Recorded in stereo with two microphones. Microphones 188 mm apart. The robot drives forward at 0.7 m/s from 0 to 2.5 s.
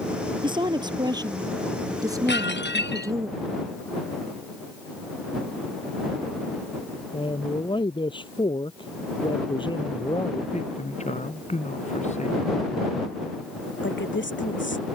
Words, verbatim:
He saw an expression of dismay and incredulity. And we'll lay this forth, representing water peaked in time, do not foresee. Like a distant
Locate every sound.
0.4 s a woman speaking: 25° right (ahead or behind); by 3.3 s 15° right (ahead or behind)
2.3 s dishes clattering: 70° left (ahead or behind)
7.1 s a man speaking: 25° left (ahead or behind)
10.5 s a man speaking: 35° left (ahead or behind)
13.8 s a woman speaking: 80° left